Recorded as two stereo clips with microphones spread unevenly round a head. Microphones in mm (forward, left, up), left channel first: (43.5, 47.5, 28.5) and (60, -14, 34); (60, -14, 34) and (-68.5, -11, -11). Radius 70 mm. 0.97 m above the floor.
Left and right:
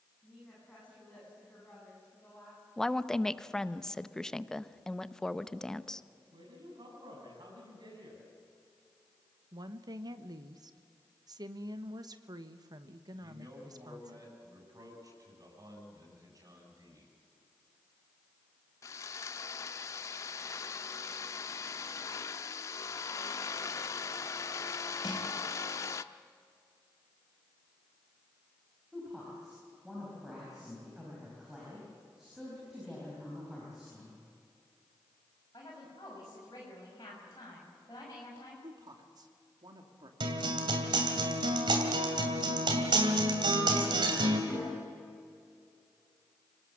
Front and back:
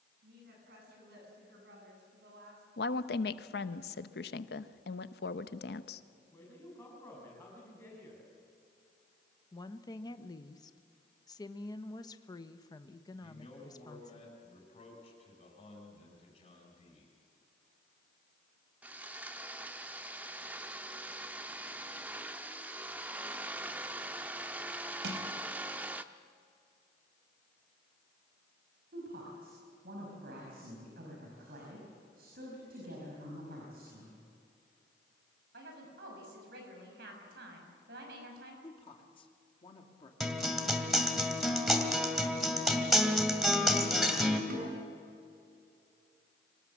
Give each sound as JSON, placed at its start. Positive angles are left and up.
{"t": 0.2, "sound": "a woman speaking", "azimuth_deg": -170, "distance_m": 8.5}
{"t": 2.8, "sound": "a woman speaking", "azimuth_deg": 25, "distance_m": 0.9}
{"t": 6.3, "sound": "a man speaking", "azimuth_deg": -70, "distance_m": 7.0}
{"t": 9.5, "sound": "a woman speaking", "azimuth_deg": -75, "distance_m": 1.0}
{"t": 13.2, "sound": "a man speaking", "azimuth_deg": -45, "distance_m": 7.5}
{"t": 18.8, "sound": "sawing", "azimuth_deg": 80, "distance_m": 0.6}
{"t": 25.0, "sound": "crushing", "azimuth_deg": 165, "distance_m": 3.0}
{"t": 28.9, "sound": "a woman speaking", "azimuth_deg": -160, "distance_m": 5.5}
{"t": 35.5, "sound": "a woman speaking", "azimuth_deg": 165, "distance_m": 6.0}
{"t": 38.6, "sound": "a woman speaking", "azimuth_deg": -60, "distance_m": 2.5}
{"t": 40.2, "sound": "a guitar", "azimuth_deg": -85, "distance_m": 2.0}
{"t": 44.5, "sound": "a snare drum", "azimuth_deg": -160, "distance_m": 6.5}